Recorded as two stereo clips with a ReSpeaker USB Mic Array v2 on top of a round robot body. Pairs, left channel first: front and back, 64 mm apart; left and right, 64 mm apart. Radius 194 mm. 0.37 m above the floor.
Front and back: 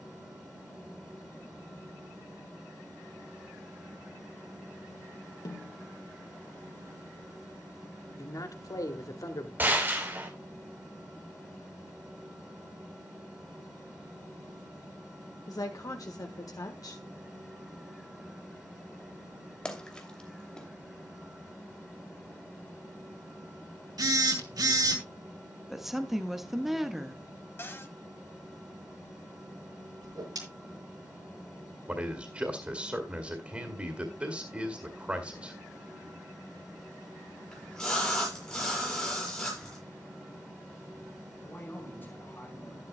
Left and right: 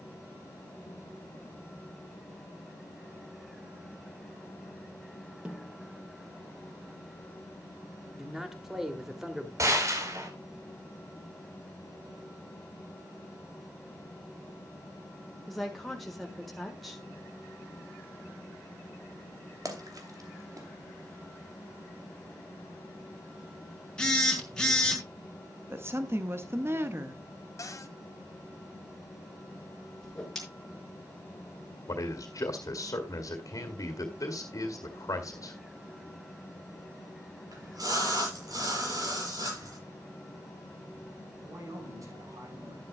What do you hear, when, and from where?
5.5 s a snare drum: 20° right, 3.5 m
8.2 s a man speaking: 5° right, 2.5 m
9.6 s a gunshot: 120° right, 3.5 m
15.5 s a woman speaking: 5° left, 1.6 m
19.6 s a splash: 75° right, 2.5 m
24.0 s a phone buzzing: 170° left, 3.5 m
25.7 s a woman speaking: 95° right, 1.4 m
27.6 s a cupboard door: 55° left, 1.4 m
30.0 s a whoosh: 175° left, 5 m
31.9 s a man speaking: 115° left, 2.5 m
37.5 s a splash: 80° right, 6.5 m
41.4 s a man speaking: 60° right, 5.5 m